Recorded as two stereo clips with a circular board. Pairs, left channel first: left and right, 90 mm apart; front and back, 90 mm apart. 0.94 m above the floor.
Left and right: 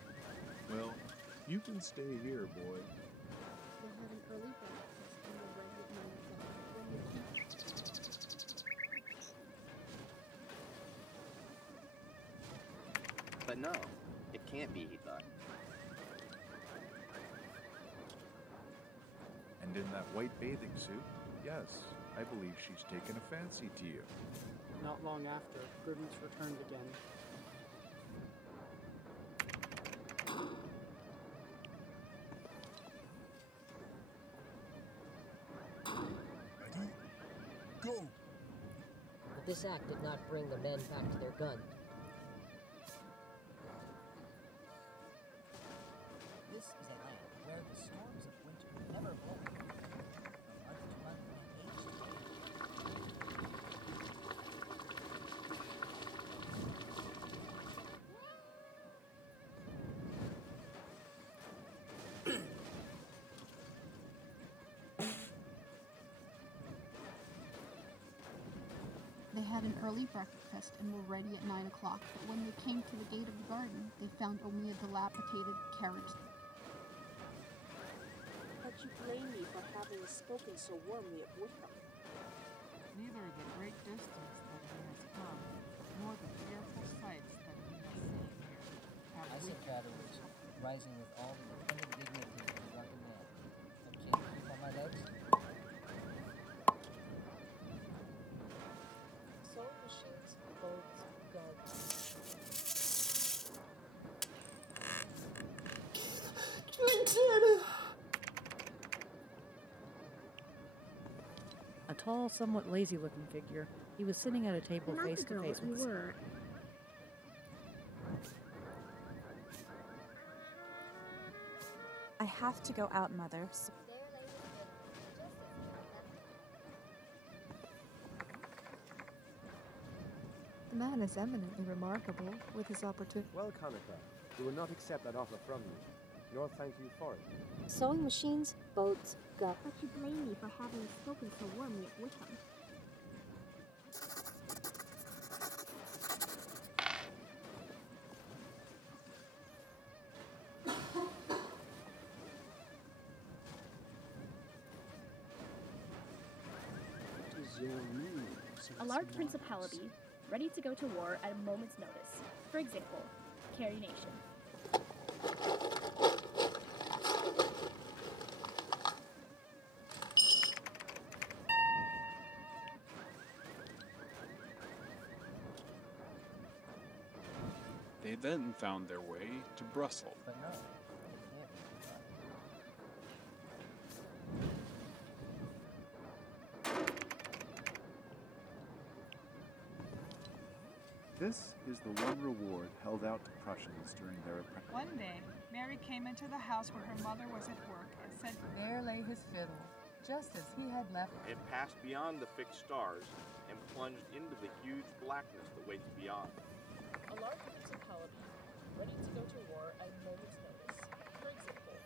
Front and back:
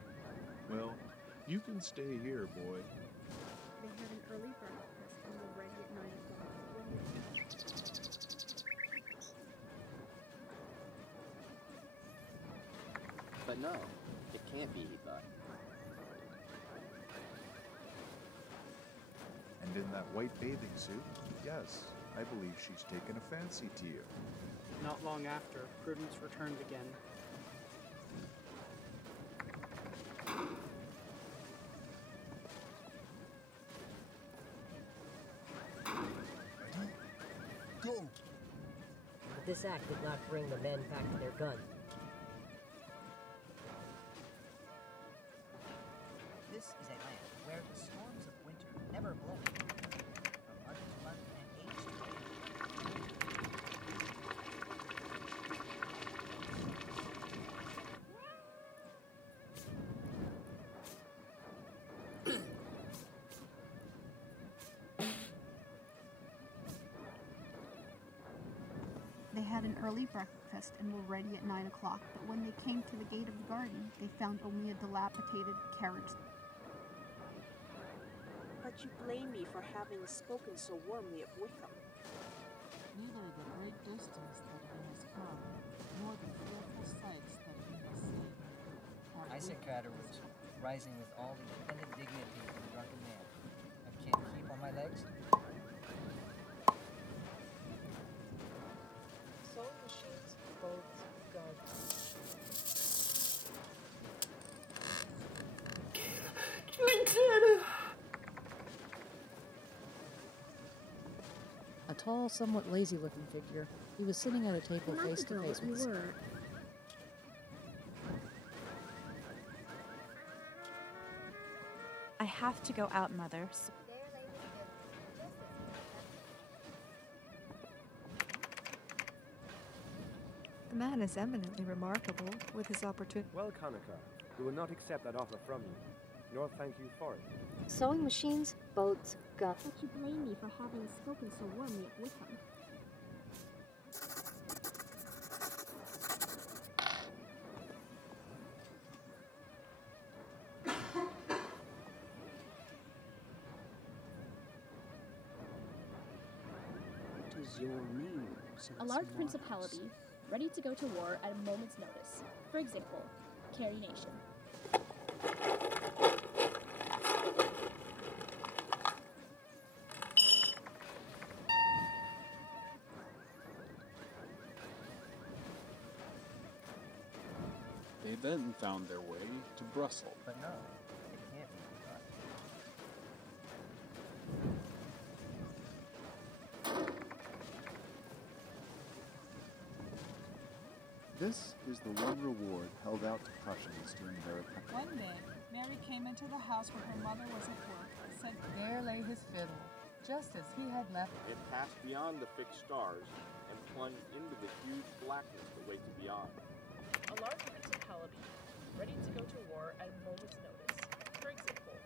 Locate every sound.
0.7 s a man speaking: 160° right; by 3.0 s 90° left
3.8 s a woman speaking: 115° right
7.3 s a bird: 140° left
13.5 s a man speaking: 175° left
19.6 s a man speaking: 35° right
24.8 s a man speaking: 85° right
30.3 s a gunshot: 105° left
36.6 s a man speaking: 40° left
39.4 s a man speaking: 120° left
46.5 s a man speaking: 100° right
51.7 s boiling: 80° left
58.1 s a cat meowing: 115° left
62.2 s throat clearing: 140° right
65.0 s a snare drum: 55° left
69.3 s a woman speaking: 125° right
75.1 s a guitar: 155° left
78.6 s a woman speaking: 80° right
82.9 s a woman speaking: 165° left
89.3 s a man speaking: 90° left
94.1 s a pop: 150° left
99.4 s a woman speaking: 75° right
101.7 s tape being pulled: 5° left
104.4 s a squeak: 30° left
105.9 s a sneeze: 110° right
111.9 s a woman speaking: 25° right
114.9 s a woman speaking: 150° left
120.2 s a trumpet: 130° left
122.2 s a woman speaking: 110° right
123.8 s a woman speaking: 130° left
130.7 s a woman speaking: 95° right
133.3 s a man speaking: 115° left
137.7 s a woman speaking: 80° right
139.6 s a woman speaking: 165° left
143.9 s writing: 50° left
146.8 s a dropped coin: 165° right
150.6 s a cough: 100° right
157.2 s a woman speaking: 80° left
158.8 s a woman speaking: 155° right
164.7 s dishes clattering: 65° left
171.5 s a piano: 155° right
178.0 s a man speaking: 175° right
180.3 s a man speaking: 110° right
186.6 s a gunshot: 175° left
191.2 s a man speaking: 30° left
194.7 s a woman speaking: 170° left
198.5 s a woman speaking: 135° left
201.2 s a man speaking: 175° right
207.1 s a woman speaking: 100° right